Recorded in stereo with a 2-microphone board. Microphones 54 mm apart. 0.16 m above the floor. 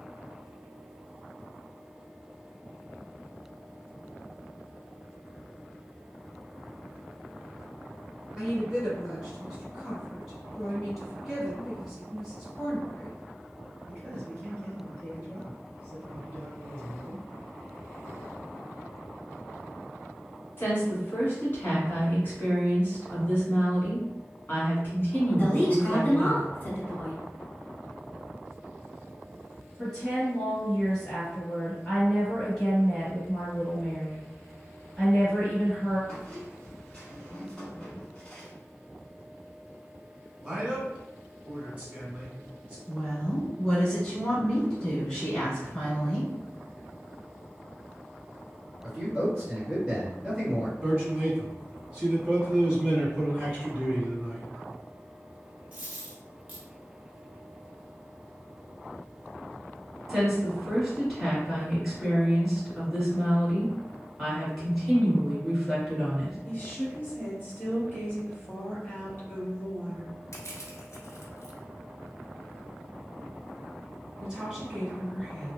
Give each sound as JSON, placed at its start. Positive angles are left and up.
{"t": 8.4, "sound": "a woman speaking", "side_deg": -5, "distance_m": 1.2}
{"t": 13.9, "sound": "a man speaking", "side_deg": -25, "distance_m": 1.9}
{"t": 20.6, "sound": "a woman speaking", "side_deg": 35, "distance_m": 1.3}
{"t": 25.4, "sound": "a woman speaking", "side_deg": 30, "distance_m": 1.1}
{"t": 29.8, "sound": "a woman speaking", "side_deg": 5, "distance_m": 1.8}
{"t": 36.1, "sound": "a squeak", "side_deg": 15, "distance_m": 0.8}
{"t": 40.4, "sound": "a man speaking", "side_deg": -20, "distance_m": 1.0}
{"t": 42.9, "sound": "a woman speaking", "side_deg": 15, "distance_m": 1.1}
{"t": 48.8, "sound": "a man speaking", "side_deg": -5, "distance_m": 1.6}
{"t": 50.8, "sound": "a man speaking", "side_deg": -20, "distance_m": 1.2}
{"t": 55.7, "sound": "a dropped coin", "side_deg": -30, "distance_m": 0.9}
{"t": 60.1, "sound": "a woman speaking", "side_deg": -5, "distance_m": 1.8}
{"t": 66.5, "sound": "a woman speaking", "side_deg": 35, "distance_m": 1.4}
{"t": 70.3, "sound": "crushing", "side_deg": 65, "distance_m": 0.9}
{"t": 74.2, "sound": "a woman speaking", "side_deg": -15, "distance_m": 1.1}